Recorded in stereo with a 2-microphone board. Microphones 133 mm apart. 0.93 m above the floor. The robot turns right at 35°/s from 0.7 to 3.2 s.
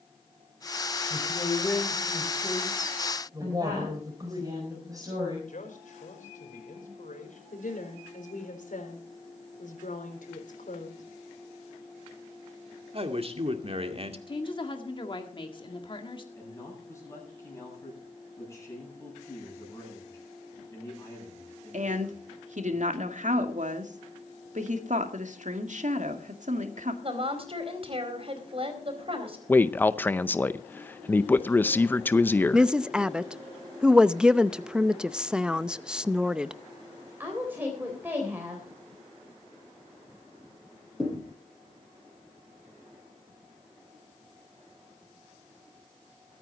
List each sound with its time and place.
1.1 s a man speaking: 135° left, 3.5 m; by 4.4 s 150° right, 3.5 m
3.4 s a woman speaking: 30° right (ahead or behind), 6 m
5.5 s a man speaking: 75° left (ahead or behind), 4.5 m
7.5 s a woman speaking: 80° left, 4 m
12.9 s a man speaking: 45° right (ahead or behind), 1.9 m
14.3 s a woman speaking: 40° left (ahead or behind), 1.9 m
16.4 s a man speaking: 20° left (ahead or behind), 8.5 m
21.7 s a woman speaking: 70° right (ahead or behind), 2 m
27.0 s a woman speaking: 45° right (ahead or behind), 4 m
29.5 s a man speaking: 15° left (ahead or behind), 0.6 m
32.5 s a woman speaking: 5° right (ahead or behind), 0.6 m
37.2 s a woman speaking: 15° right (ahead or behind), 3.5 m
41.0 s a thud: 5° right (ahead or behind), 8 m